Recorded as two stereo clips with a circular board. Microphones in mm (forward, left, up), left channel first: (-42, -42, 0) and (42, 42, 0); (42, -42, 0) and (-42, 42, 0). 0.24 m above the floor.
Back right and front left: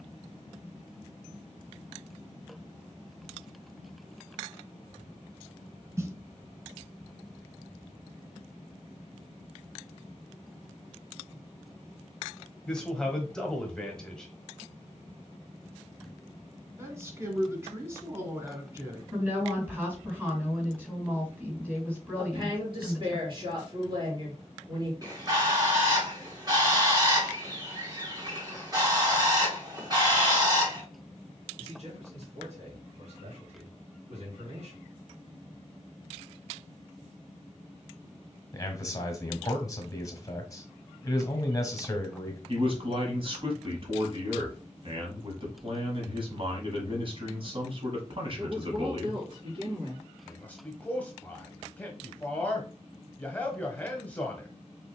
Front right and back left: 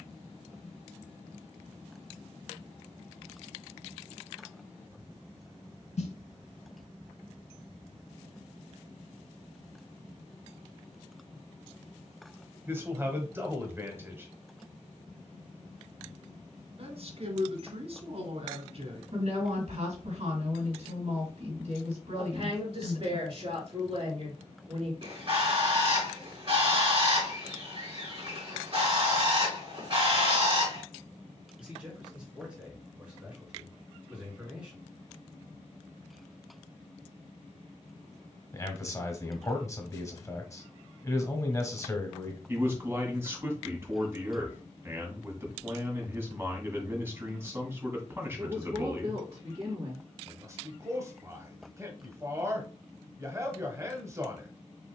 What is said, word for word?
This will have a double advantage. And Skimmer the Tree Swallow had it, Jenny. From now on, past Brahano and until Malfi, the day was brilliant. A pang of despair shot through Lanyard when he... You see, Jefferson's forte, or specialty, was information. To emphasize the importance of these effects, it is only necessary to read. He was gliding swiftly toward the earth, and with the plan in his mind of administering some sort of punishment to the bully. It was well built to begin with. It must be close by. Can't be far. You have your hands on it.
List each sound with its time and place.
6.0 s a snare drum: 20° right, 0.6 m
12.7 s a man speaking: 150° left, 1.3 m
16.8 s a man speaking: 110° left, 1.7 m
19.1 s a woman speaking: 115° left, 3 m
22.2 s a woman speaking: 90° left, 3.5 m
25.0 s a bird: 95° left, 3.5 m
31.6 s a man speaking: 60° left, 3 m
38.5 s a man speaking: 95° right, 1.3 m
42.5 s a man speaking: 70° left, 1.7 m
48.4 s a woman speaking: 75° left, 3 m
50.3 s a man speaking: 160° left, 1.1 m